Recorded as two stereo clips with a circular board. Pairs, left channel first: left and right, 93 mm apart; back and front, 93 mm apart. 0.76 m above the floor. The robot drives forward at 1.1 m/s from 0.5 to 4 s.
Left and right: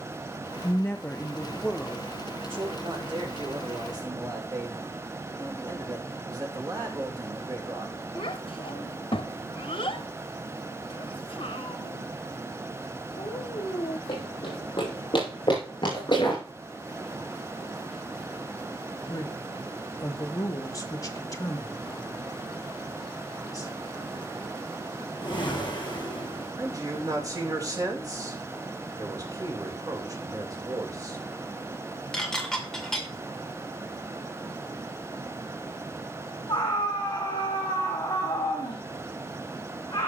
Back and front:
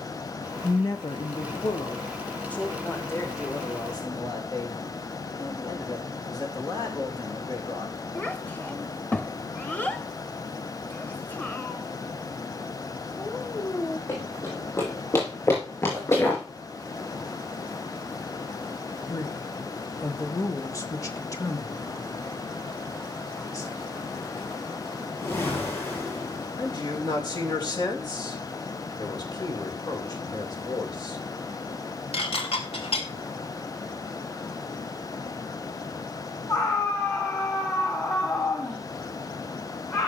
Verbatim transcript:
Never in the world. So not dare do otherwise than the lab beta. And the end of it is that the lab rolled down the Great Rock. Of the rules which determine And you have not seen her since? There was keen reproach in Ned's voice.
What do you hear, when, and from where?
0.6 s a woman speaking: 120° left, 0.5 m; by 2.0 s 170° left, 1.8 m
2.4 s a man speaking: 105° right, 2.5 m; by 7.9 s 135° right, 3.5 m
8.2 s a child speaking: 110° left, 1.0 m
14.1 s running footsteps: 120° left, 8.5 m; by 16.4 s 125° left, 7 m
19.1 s a man speaking: 135° left, 1.4 m
25.2 s a whoosh: 120° left, 8 m
26.6 s a man speaking: 140° right, 3 m
32.1 s dishes clattering: 175° left, 1.9 m
36.5 s a scream: 125° left, 3 m